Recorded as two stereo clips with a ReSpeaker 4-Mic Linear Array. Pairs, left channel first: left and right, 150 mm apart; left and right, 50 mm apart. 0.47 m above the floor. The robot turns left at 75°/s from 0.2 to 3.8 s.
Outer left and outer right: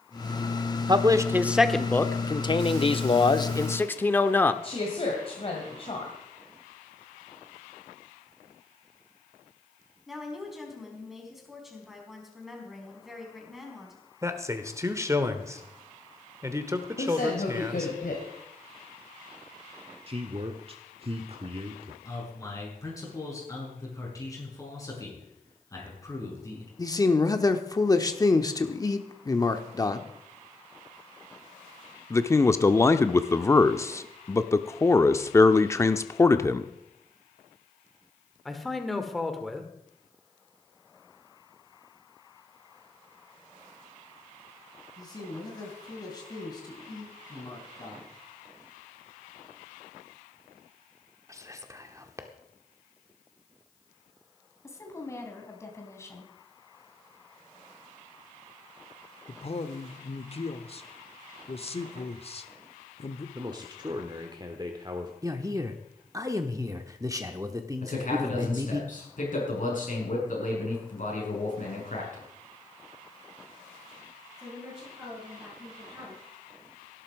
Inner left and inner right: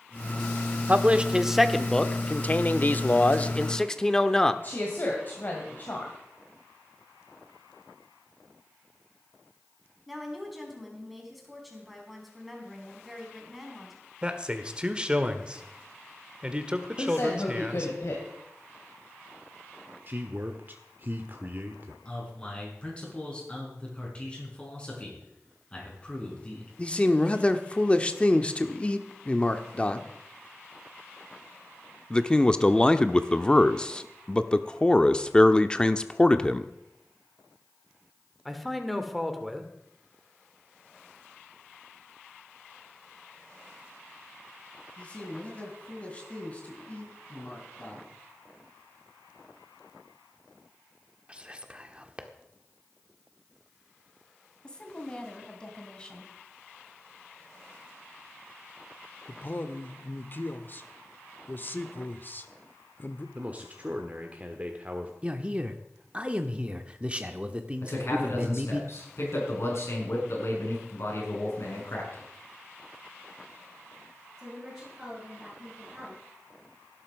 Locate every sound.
0.9 s a man speaking: 120° right, 0.8 m; by 4.5 s 20° left, 0.8 m
4.6 s a woman speaking: 40° left (ahead or behind), 2.5 m
10.1 s a woman speaking: centre (ahead or behind), 4.5 m
14.2 s a man speaking: 20° right (ahead or behind), 1.3 m
17.0 s a man speaking: 70° left (ahead or behind), 2.5 m
20.1 s a man speaking: 40° right (ahead or behind), 1.1 m
22.1 s a man speaking: 25° left (ahead or behind), 6.5 m
26.8 s a man speaking: 25° left (ahead or behind), 1.0 m
32.1 s a man speaking: 20° left (ahead or behind), 0.7 m
38.5 s a man speaking: centre (ahead or behind), 1.7 m
45.0 s a man speaking: 25° left (ahead or behind), 3 m
51.3 s whispering: 20° right (ahead or behind), 1.3 m
54.6 s a woman speaking: 20° left (ahead or behind), 3 m
59.3 s a man speaking: 40° left (ahead or behind), 1.1 m
63.4 s a man speaking: 30° right (ahead or behind), 1.2 m
65.2 s a man speaking: 25° right (ahead or behind), 0.9 m
67.8 s a man speaking: 60° left (ahead or behind), 6 m
74.4 s a woman speaking: 5° right (ahead or behind), 9.5 m